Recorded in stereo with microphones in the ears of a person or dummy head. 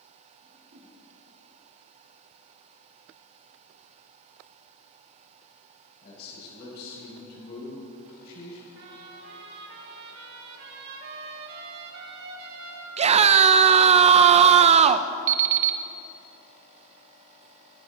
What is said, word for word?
As his lips seem to move, she...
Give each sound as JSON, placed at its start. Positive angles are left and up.
{"t": 0.4, "sound": "a whoosh", "side_deg": -55, "distance_m": 2.0}
{"t": 6.0, "sound": "a man speaking", "side_deg": 55, "distance_m": 5.0}
{"t": 8.8, "sound": "a trumpet", "side_deg": -60, "distance_m": 2.5}
{"t": 13.0, "sound": "a scream", "side_deg": -30, "distance_m": 0.6}
{"t": 15.3, "sound": "an alarm clock", "side_deg": -50, "distance_m": 0.6}